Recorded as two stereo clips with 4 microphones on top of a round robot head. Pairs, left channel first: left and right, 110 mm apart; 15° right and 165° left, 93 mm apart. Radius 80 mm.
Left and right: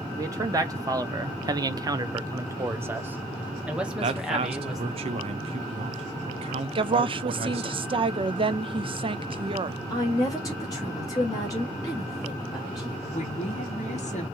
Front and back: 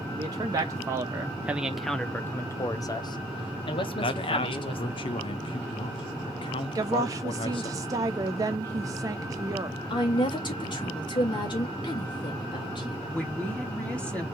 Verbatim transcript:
We had turned back to follow her, having encountered her coming towards us. And Westminster that Abbey was... virtue I impute not. Count Gavroche was seen to stagger, then he sank to the earth. I never took the trouble to imagine anything about you. When we had reassembled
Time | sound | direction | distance
0.1 | a man speaking | 150° right | 1.3 m
4.0 | a man speaking | 50° right | 0.7 m
6.8 | a woman speaking | 135° right | 0.7 m
9.9 | a woman speaking | 25° left | 1.9 m
13.1 | a woman speaking | 65° left | 2 m